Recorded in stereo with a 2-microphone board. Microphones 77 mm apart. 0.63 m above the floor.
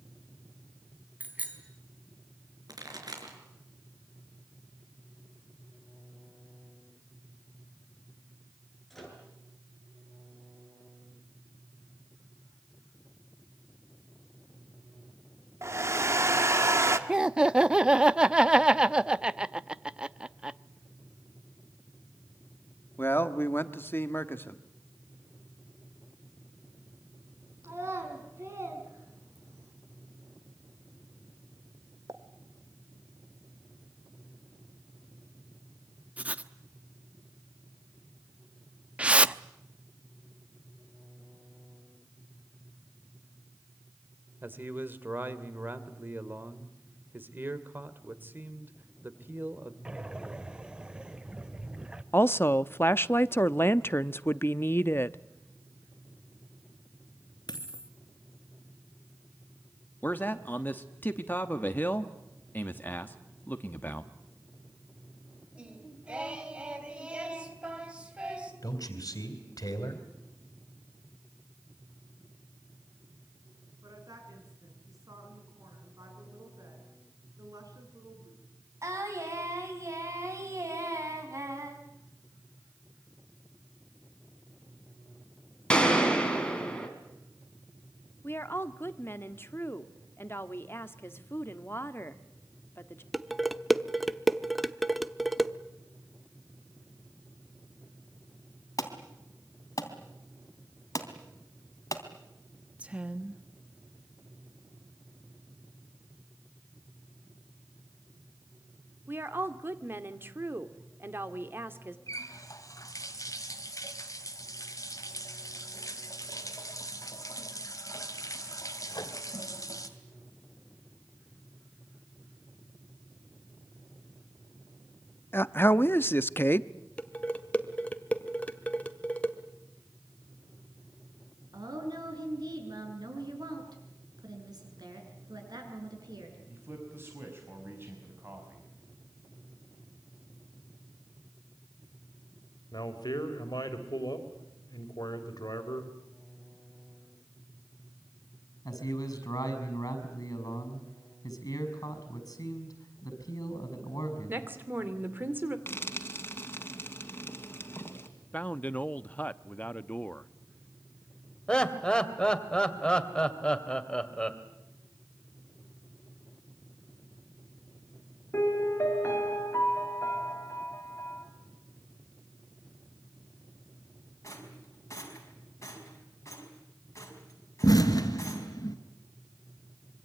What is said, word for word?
Well, we went to see Murchison. I want a pig. As he was driving rapidly along, his ear caught what seemed the peal of... Also, flashlights or lanterns would be needed. Where's that? On this tippy-top of a hill? Amos asked, looking about. Don't you see, Taylor? But at that instant, he saw in the corner by the little bed, the luscious little booth. Oh yeah, yeah, yeah. We are all good men and true, and all we ask is food and water. But the... Ten. We are all good men and true, and all we ask is... Uh, how is this, Kate? Oh, no, indeed, Mom. No, you won't, put in Missus Barrett, who at that moment appeared. He flipped the switch while reaching for the coffee. Now, fear, am I to pull up? Inquired the driver. As he was driving rapidly along, his ear caught what seemed the peal of an organ. Next morning, the Prince of... found an old hut without a door.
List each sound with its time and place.
1.2 s a bicycle bell: 20° right (ahead or behind), 4 m
2.7 s a pop: 65° right (ahead or behind), 5 m
8.9 s a microwave: 5° left (ahead or behind), 8 m
15.6 s a hair dryer: 40° right (ahead or behind), 1.5 m
17.1 s laughter: 15° right (ahead or behind), 0.6 m
23.0 s a man speaking: 30° left (ahead or behind), 1.5 m
27.6 s a child speaking: 40° right (ahead or behind), 4 m
32.1 s a pop: 65° right (ahead or behind), 1.6 m
36.2 s writing: 20° right (ahead or behind), 1.0 m
39.0 s a whoosh: 20° right (ahead or behind), 0.7 m
44.4 s a man speaking: 30° right (ahead or behind), 2.0 m
49.9 s breathing: 10° right (ahead or behind), 0.8 m
52.1 s a woman speaking: 30° left (ahead or behind), 0.6 m
57.5 s a dropped coin: 75° left (ahead or behind), 3 m
60.0 s a man speaking: 25° left (ahead or behind), 1.0 m
65.5 s singing: 15° right (ahead or behind), 3 m
68.6 s a man speaking: 60° left (ahead or behind), 3 m
73.8 s a woman speaking: 55° right (ahead or behind), 7 m
78.8 s singing: 45° right (ahead or behind), 4.5 m
85.7 s a gunshot: 15° left (ahead or behind), 4 m
88.2 s a woman speaking: 35° left (ahead or behind), 1.4 m
93.1 s dishes clattering: centre (ahead or behind), 0.8 m
98.8 s an alarm: 50° left (ahead or behind), 3 m
102.8 s a woman speaking: 20° right (ahead or behind), 1.0 m
109.1 s a woman speaking: 30° right (ahead or behind), 1.7 m
112.1 s a running tap: 50° left (ahead or behind), 2.5 m
118.9 s a microwave: 75° left (ahead or behind), 2.5 m
125.3 s a man speaking: 30° left (ahead or behind), 0.7 m
127.0 s dishes clattering: 20° left (ahead or behind), 1.6 m
131.5 s a woman speaking: 70° right (ahead or behind), 7 m
136.5 s a man speaking: 30° right (ahead or behind), 5 m
142.7 s a man speaking: 70° left (ahead or behind), 3.5 m
148.7 s a man speaking: 60° left (ahead or behind), 5.5 m
154.3 s a woman speaking: 30° right (ahead or behind), 2.5 m
155.7 s frying: 30° left (ahead or behind), 2.5 m
158.3 s a man speaking: 20° left (ahead or behind), 0.6 m
161.5 s laughter: 10° left (ahead or behind), 2.5 m
168.3 s a piano: 35° left (ahead or behind), 4 m
174.2 s a rattle: 45° left (ahead or behind), 5.5 m
177.6 s an explosion: 60° left (ahead or behind), 2 m